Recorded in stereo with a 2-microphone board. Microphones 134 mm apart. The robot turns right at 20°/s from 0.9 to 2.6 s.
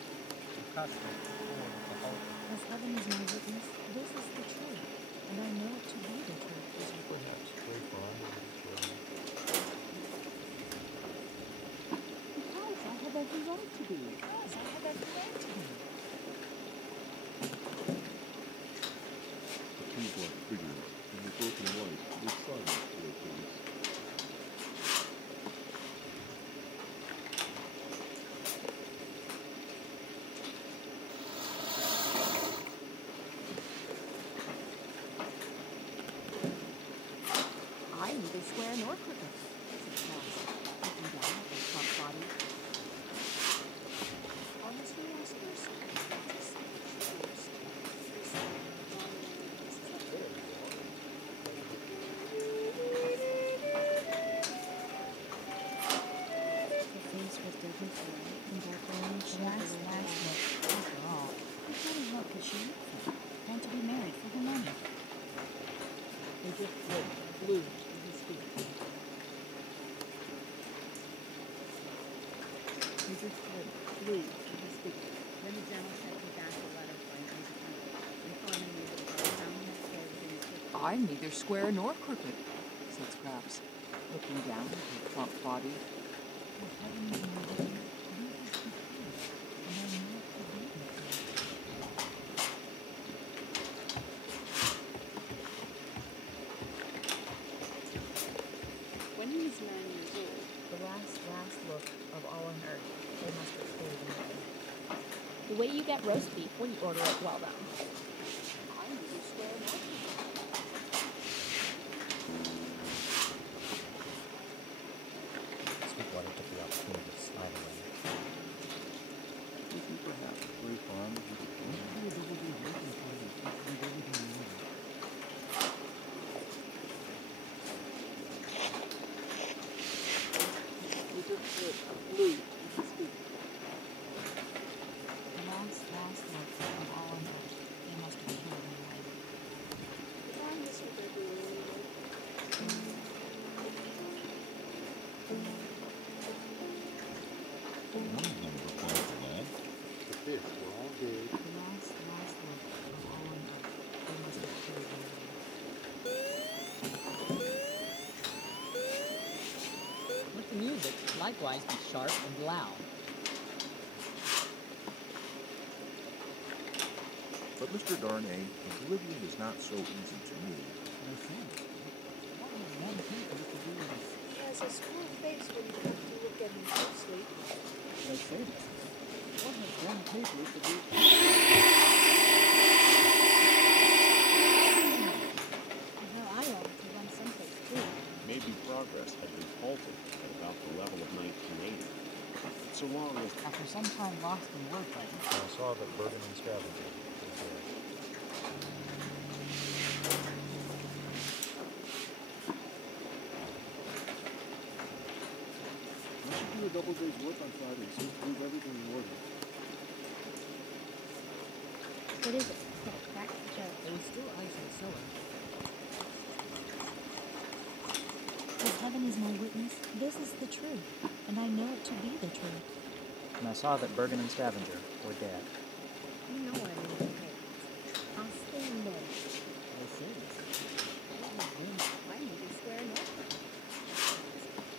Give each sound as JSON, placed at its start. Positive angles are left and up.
{"t": 0.6, "sound": "a man speaking", "side_deg": 20}
{"t": 2.5, "sound": "a woman speaking", "side_deg": -35}
{"t": 6.8, "sound": "a man speaking", "side_deg": 65}
{"t": 12.4, "sound": "a woman speaking", "side_deg": -40}
{"t": 14.1, "sound": "a woman speaking", "side_deg": 85}
{"t": 19.8, "sound": "a man speaking", "side_deg": -10}
{"t": 31.1, "sound": "a whoosh", "side_deg": -40}
{"t": 37.9, "sound": "a woman speaking", "side_deg": 20}
{"t": 44.6, "sound": "a woman speaking", "side_deg": 45}
{"t": 50.1, "sound": "a man speaking", "side_deg": 70}
{"t": 51.9, "sound": "a flute", "side_deg": 55}
{"t": 56.9, "sound": "a woman speaking", "side_deg": -55}
{"t": 59.3, "sound": "a woman speaking", "side_deg": 75}
{"t": 60.7, "sound": "a woman speaking", "side_deg": 60}
{"t": 66.4, "sound": "a woman speaking", "side_deg": 45}
{"t": 73.1, "sound": "a woman speaking", "side_deg": 15}
{"t": 75.4, "sound": "a woman speaking", "side_deg": 25}
{"t": 80.7, "sound": "a woman speaking", "side_deg": 5}
{"t": 86.6, "sound": "a woman speaking", "side_deg": 75}
{"t": 93.6, "sound": "running footsteps", "side_deg": 50}
{"t": 99.2, "sound": "a woman speaking", "side_deg": 65}
{"t": 100.7, "sound": "a woman speaking", "side_deg": 20}
{"t": 105.5, "sound": "a woman speaking", "side_deg": -45}
{"t": 108.7, "sound": "a woman speaking", "side_deg": -45}
{"t": 112.3, "sound": "a guitar", "side_deg": 65}
{"t": 115.9, "sound": "a man speaking", "side_deg": 40}
{"t": 119.7, "sound": "a man speaking", "side_deg": 50}
{"t": 121.6, "sound": "a man speaking", "side_deg": 85}
{"t": 128.5, "sound": "footsteps", "side_deg": 55}
{"t": 131.1, "sound": "a woman speaking", "side_deg": -35}
{"t": 135.4, "sound": "a woman speaking", "side_deg": 45}
{"t": 140.3, "sound": "a woman speaking", "side_deg": 75}
{"t": 142.6, "sound": "a piano", "side_deg": 65}
{"t": 148.1, "sound": "a man speaking", "side_deg": 55}
{"t": 150.1, "sound": "a man speaking", "side_deg": 30}
{"t": 151.4, "sound": "a woman speaking", "side_deg": 50}
{"t": 156.1, "sound": "an alarm", "side_deg": 50}
{"t": 160.3, "sound": "a man speaking", "side_deg": 30}
{"t": 167.6, "sound": "a man speaking", "side_deg": -20}
{"t": 171.0, "sound": "a man speaking", "side_deg": 50}
{"t": 174.3, "sound": "a woman speaking", "side_deg": 80}
{"t": 178.0, "sound": "a man speaking", "side_deg": -50}
{"t": 180.9, "sound": "a blender", "side_deg": -70}
{"t": 186.0, "sound": "a woman speaking", "side_deg": -45}
{"t": 188.2, "sound": "a man speaking", "side_deg": 55}
{"t": 193.4, "sound": "a man speaking", "side_deg": 30}
{"t": 195.3, "sound": "a man speaking", "side_deg": -40}
{"t": 198.5, "sound": "a microwave", "side_deg": 90}
{"t": 201.4, "sound": "cutlery clinking", "side_deg": 65}
{"t": 206.2, "sound": "a man speaking", "side_deg": 60}
{"t": 212.2, "sound": "a woman speaking", "side_deg": -10}
{"t": 213.8, "sound": "a man speaking", "side_deg": 40}
{"t": 215.5, "sound": "a zipper", "side_deg": 15}
{"t": 218.6, "sound": "a woman speaking", "side_deg": -40}
{"t": 223.4, "sound": "a man speaking", "side_deg": -25}
{"t": 226.3, "sound": "a woman speaking", "side_deg": -15}
{"t": 229.7, "sound": "a man speaking", "side_deg": 50}
{"t": 232.0, "sound": "a woman speaking", "side_deg": 15}